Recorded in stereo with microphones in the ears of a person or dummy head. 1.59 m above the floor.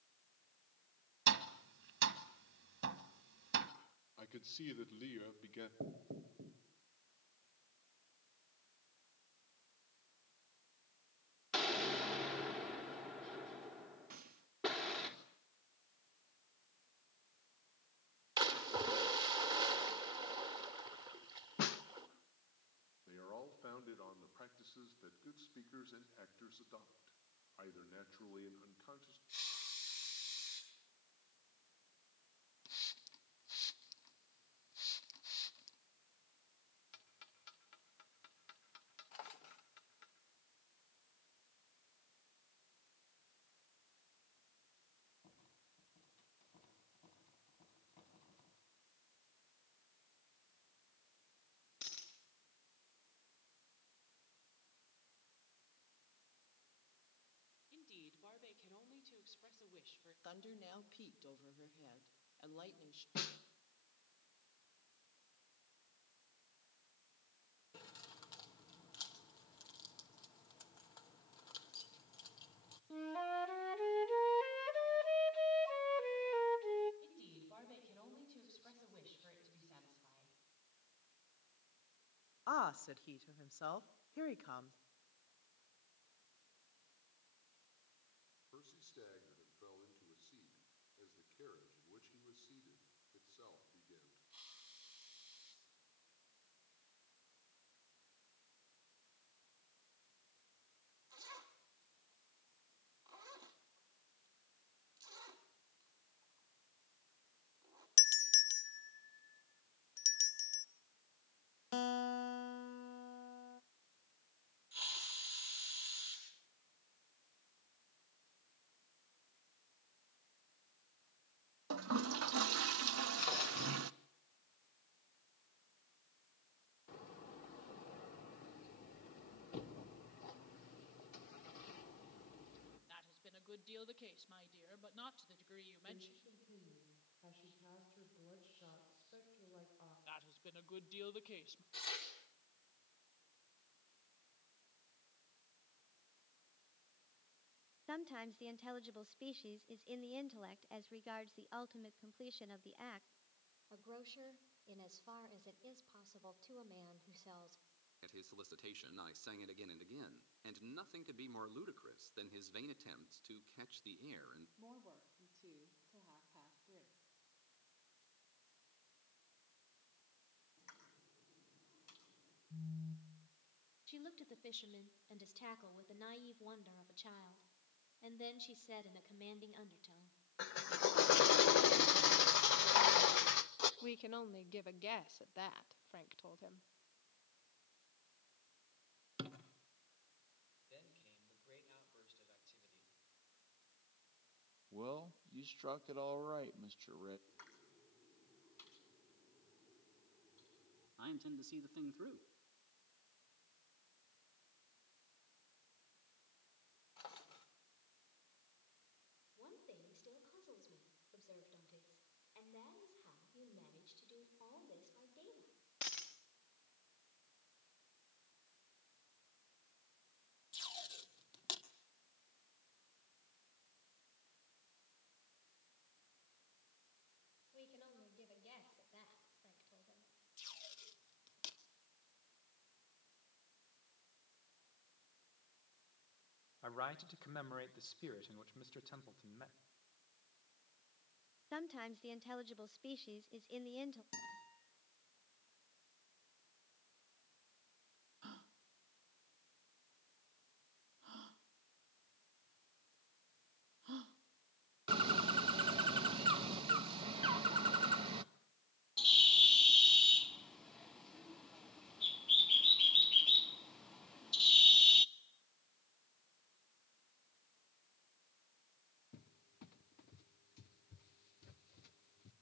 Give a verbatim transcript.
I could see that Leah began... They are all founded on the practices that good speakers and actors adopt, either naturally and unconsciously. Indeed, Barbe had only to express a wish for thunder now peeped over her head, and lightning sh- Indeed, Barbe had only to express a wish for it to be satisfied. Ah, said he to himself, here he comes. Percy staggered and fell into a seat as the carriage in which he was seated itself began. Been a good deal the case, my dear, but not to the degree you mentioned. Continued, as she passed her bloodshot, spectre-like eye. That has been a good deal the case. Sometimes the intelligible species is in the intellect as regards the ultimate completion of the act. A grocer, in as far as it is possible to a man who sells. At his solicitation, I sang it again and again, and nothing could be more ludicrous than his vain attempts to catch the air and... More work from two till half past three. She looked at the fisherman and his tackle with the naive wonder of a child, and then she said in a commanding undertone, We can only give a guess at that, Frank told him. Then came the great outburst of activity. Well, you struck it all right, Mister Red. I intend to see the thing through. One thing still puzzles me, observed Dontigs, and that is how you managed to do all this by daylight. We can only give a guess at that, Frank told him. I write to commemorate the spirit in which Mister Templeton met. Sometimes the intelligible species is in the intellect.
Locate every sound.
1.3 s tapping: 60° right (ahead or behind), 1.3 m
4.2 s a man speaking: 35° left (ahead or behind), 2.5 m
5.8 s knocking: 50° right (ahead or behind), 1.3 m
11.5 s an explosion: centre (ahead or behind), 3.5 m
14.1 s a gunshot: 40° right (ahead or behind), 0.9 m
18.4 s a splash: 20° right (ahead or behind), 1.6 m
21.6 s a snare drum: 55° left (ahead or behind), 1.1 m
23.1 s a man speaking: 25° left (ahead or behind), 3 m
29.3 s a hiss: 45° left (ahead or behind), 9.5 m
32.6 s a hiss: 20° left (ahead or behind), 0.6 m
36.9 s ticking: 65° left (ahead or behind), 2.5 m
39.1 s a drawer: 45° left (ahead or behind), 1.0 m
45.2 s a rattle: 35° left (ahead or behind), 6 m
51.8 s a dropped coin: 65° left (ahead or behind), 6.5 m
57.7 s a woman speaking: 40° left (ahead or behind), 3.5 m
60.2 s a woman speaking: 65° left (ahead or behind), 2.5 m
63.1 s a snare drum: 50° left (ahead or behind), 1.5 m
67.7 s keys jangling: 20° left (ahead or behind), 1.1 m
72.9 s a flute: 5° left (ahead or behind), 1.5 m
77.0 s a woman speaking: 10° left (ahead or behind), 9.5 m
82.5 s a woman speaking: 60° left (ahead or behind), 1.1 m
88.5 s a man speaking: 65° left (ahead or behind), 4.5 m
94.3 s a hiss: 10° right (ahead or behind), 8.5 m
101.1 s a zipper: 15° right (ahead or behind), 1.4 m
108.0 s a doorbell: 20° left (ahead or behind), 0.7 m
111.7 s a guitar: 75° left (ahead or behind), 0.6 m
114.7 s a hiss: 10° right (ahead or behind), 6.5 m
121.7 s a toilet flushing: 70° right (ahead or behind), 0.6 m
123.2 s a drawer: 50° left (ahead or behind), 7 m
126.9 s a door slam: 45° left (ahead or behind), 3 m
132.9 s a woman speaking: 5° left (ahead or behind), 2 m
135.9 s a woman speaking: 45° left (ahead or behind), 6.5 m
140.1 s a woman speaking: 40° left (ahead or behind), 1.3 m
141.7 s tearing paper: 30° left (ahead or behind), 5 m
147.9 s a woman speaking: 5° right (ahead or behind), 0.6 m
153.7 s a woman speaking: 25° right (ahead or behind), 2.0 m
158.0 s a man speaking: 85° right, 0.8 m
164.6 s a woman speaking: 15° right (ahead or behind), 4.5 m
170.6 s a pop: 50° left (ahead or behind), 6 m
172.5 s a phone buzzing: centre (ahead or behind), 0.9 m
173.9 s a woman speaking: 40° left (ahead or behind), 2.5 m
180.4 s a drill: 55° left (ahead or behind), 0.9 m
183.8 s a woman speaking: 50° left (ahead or behind), 0.8 m
189.2 s a thud: 25° right (ahead or behind), 2.5 m
190.7 s a man speaking: 40° left (ahead or behind), 7 m
194.7 s a man speaking: 25° right (ahead or behind), 0.6 m
197.3 s a pop: 15° left (ahead or behind), 6.5 m
201.0 s a man speaking: 85° right, 0.7 m
207.0 s a drawer: 30° left (ahead or behind), 2 m
209.4 s a woman speaking: 55° left (ahead or behind), 7.5 m
215.8 s a dropped coin: 45° left (ahead or behind), 1.2 m
220.5 s tape being pulled: 25° left (ahead or behind), 1.6 m
227.5 s a woman speaking: 35° left (ahead or behind), 6 m
230.4 s tape being pulled: 45° left (ahead or behind), 1.3 m
236.6 s a man speaking: 25° left (ahead or behind), 1.6 m
241.5 s a woman speaking: centre (ahead or behind), 0.5 m
244.1 s a guitar: 80° left, 9 m
248.2 s a gasp: 65° right (ahead or behind), 0.8 m
254.9 s a bird: 30° right (ahead or behind), 0.7 m
259.0 s a bird: 5° left (ahead or behind), 0.6 m
269.1 s a cupboard door: 50° left (ahead or behind), 1.2 m